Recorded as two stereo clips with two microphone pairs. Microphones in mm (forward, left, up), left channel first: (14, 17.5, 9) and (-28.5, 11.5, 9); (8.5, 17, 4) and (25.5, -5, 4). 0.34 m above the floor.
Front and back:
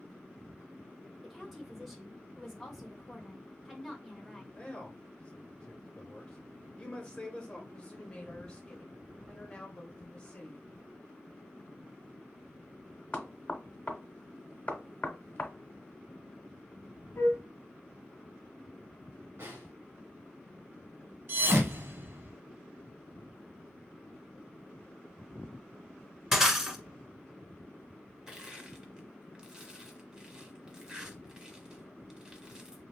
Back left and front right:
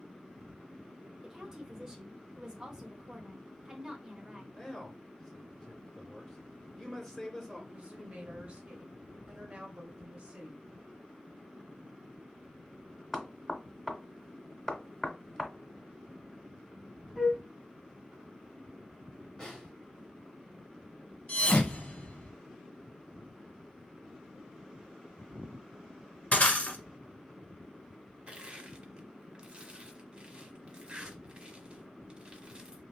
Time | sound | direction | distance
1.2 | a woman speaking | 90° right | 0.9 m
4.5 | a man speaking | 45° left | 1.5 m
7.7 | a woman speaking | 50° right | 1.3 m
13.1 | knocking | 50° left | 1.2 m
17.2 | a flute | 35° left | 0.8 m
19.4 | a snare drum | 170° right | 1.8 m
21.3 | a thud | 160° left | 0.6 m
26.3 | breaking glass | 105° left | 1.0 m
28.3 | crushing | 105° right | 1.0 m